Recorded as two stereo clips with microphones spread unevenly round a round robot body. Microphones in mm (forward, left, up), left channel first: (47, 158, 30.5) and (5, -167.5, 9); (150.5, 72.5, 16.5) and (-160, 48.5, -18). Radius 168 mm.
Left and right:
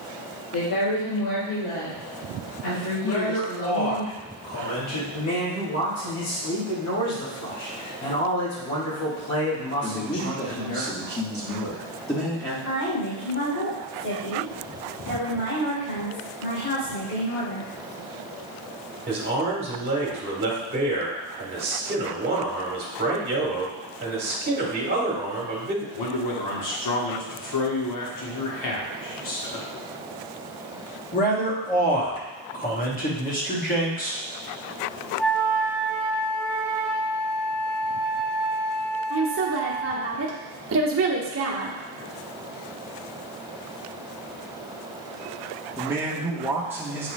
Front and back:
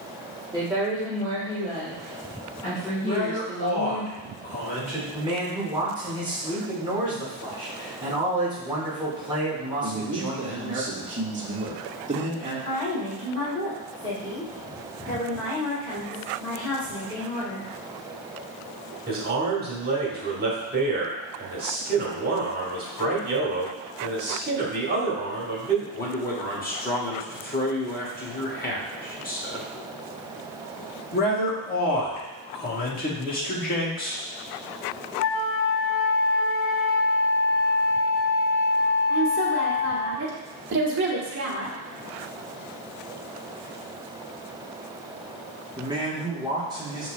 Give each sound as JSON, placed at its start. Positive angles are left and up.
{"t": 0.5, "sound": "a woman speaking", "azimuth_deg": 110, "distance_m": 1.1}
{"t": 3.0, "sound": "a man speaking", "azimuth_deg": 60, "distance_m": 2.5}
{"t": 5.1, "sound": "a man speaking", "azimuth_deg": 115, "distance_m": 1.8}
{"t": 9.8, "sound": "a man speaking", "azimuth_deg": 160, "distance_m": 1.1}
{"t": 12.7, "sound": "a woman speaking", "azimuth_deg": 80, "distance_m": 2.5}
{"t": 19.1, "sound": "a man speaking", "azimuth_deg": -135, "distance_m": 1.6}
{"t": 25.9, "sound": "a man speaking", "azimuth_deg": 65, "distance_m": 1.2}
{"t": 31.1, "sound": "a man speaking", "azimuth_deg": 45, "distance_m": 1.2}
{"t": 35.2, "sound": "a flute", "azimuth_deg": 0, "distance_m": 0.6}
{"t": 39.1, "sound": "a woman speaking", "azimuth_deg": -135, "distance_m": 1.0}
{"t": 45.8, "sound": "a man speaking", "azimuth_deg": -155, "distance_m": 0.8}